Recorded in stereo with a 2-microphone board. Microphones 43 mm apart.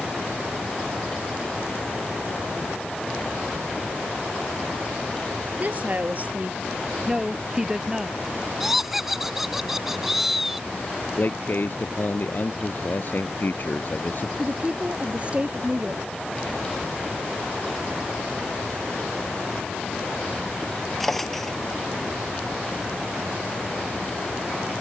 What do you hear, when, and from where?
5.5 s a woman speaking: 40° right (ahead or behind)
7.1 s a woman speaking: 15° right (ahead or behind)
8.6 s laughter: 5° right (ahead or behind)
11.2 s a man speaking: 45° left (ahead or behind)
14.4 s a woman speaking: 30° right (ahead or behind)
21.0 s a drawer: 5° left (ahead or behind)